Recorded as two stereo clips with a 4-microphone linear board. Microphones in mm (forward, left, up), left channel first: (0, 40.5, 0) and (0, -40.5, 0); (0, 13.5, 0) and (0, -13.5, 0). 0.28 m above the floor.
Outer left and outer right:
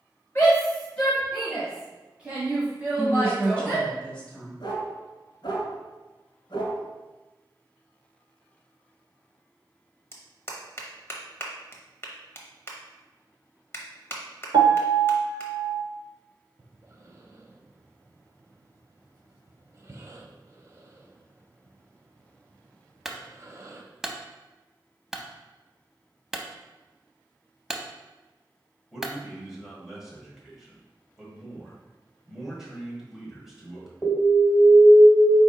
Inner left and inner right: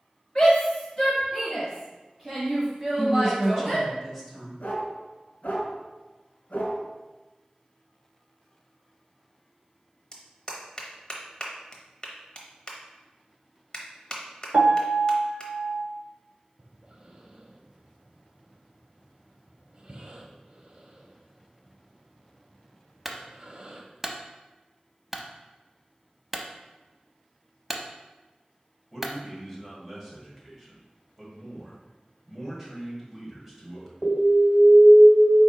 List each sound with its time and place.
0.3 s a shout: 25° left (ahead or behind), 1.2 m; by 3.8 s 35° right (ahead or behind), 2.0 m
3.0 s a woman speaking: 15° left (ahead or behind), 1.0 m
4.6 s a dog barking: 75° left (ahead or behind), 1.3 m
10.1 s a clap: 30° left (ahead or behind), 0.8 m
14.5 s a piano: 70° right (ahead or behind), 0.5 m
16.6 s breathing: 35° right (ahead or behind), 0.6 m
23.1 s a clunk: 5° right (ahead or behind), 0.5 m
28.9 s a man speaking: 5° right (ahead or behind), 1.5 m
34.0 s an alarm: 15° left (ahead or behind), 1.8 m